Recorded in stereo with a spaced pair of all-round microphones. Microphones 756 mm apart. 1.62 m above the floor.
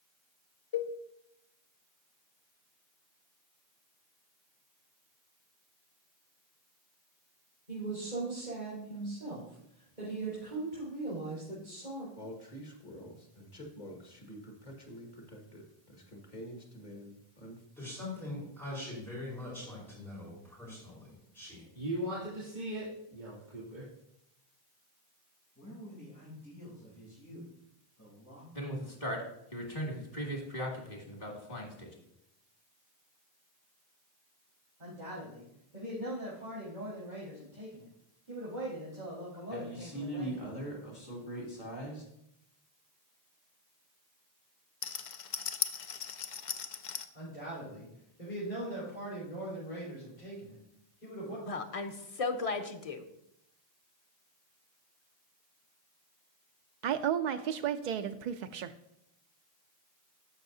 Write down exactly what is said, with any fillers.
He was so sad himself that he had come to realize that sorrow... All tree squirrels and chipmunks should be perpetually protected as companions to man. Un- There's something I should very much like to know personally, Sheep. You wanted to see it, yelled Cooper. Where were the ideals of his youth? The law. Then with a start, he returned to his previous preoccupation about the flying station. Undoubtedly, if he had known that a party of Northern Raiders had taken him, he would have waited until a locomotive came. Have you seen any other of so great size? Undoubtedly, if he had known that a party of Northern Raiders had taken him, he would have waited. Well, I'm so glad you do. I owe my fishwife day to the prefecture.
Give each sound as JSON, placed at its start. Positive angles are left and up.
{"t": 0.7, "sound": "a cowbell", "side_deg": 30, "distance_m": 0.6}
{"t": 7.7, "sound": "a woman speaking", "side_deg": -80, "distance_m": 5.0}
{"t": 12.2, "sound": "a man speaking", "side_deg": 70, "distance_m": 1.7}
{"t": 17.8, "sound": "a man speaking", "side_deg": 5, "distance_m": 4.5}
{"t": 21.8, "sound": "a man speaking", "side_deg": -80, "distance_m": 2.5}
{"t": 25.6, "sound": "a man speaking", "side_deg": 20, "distance_m": 3.0}
{"t": 28.6, "sound": "a man speaking", "side_deg": 65, "distance_m": 2.0}
{"t": 34.8, "sound": "a man speaking", "side_deg": -80, "distance_m": 4.5}
{"t": 39.5, "sound": "a man speaking", "side_deg": 80, "distance_m": 2.0}
{"t": 44.8, "sound": "a rattle", "side_deg": 75, "distance_m": 0.7}
{"t": 47.1, "sound": "a man speaking", "side_deg": 80, "distance_m": 5.0}
{"t": 51.5, "sound": "a woman speaking", "side_deg": 50, "distance_m": 0.8}
{"t": 56.8, "sound": "a woman speaking", "side_deg": -70, "distance_m": 0.6}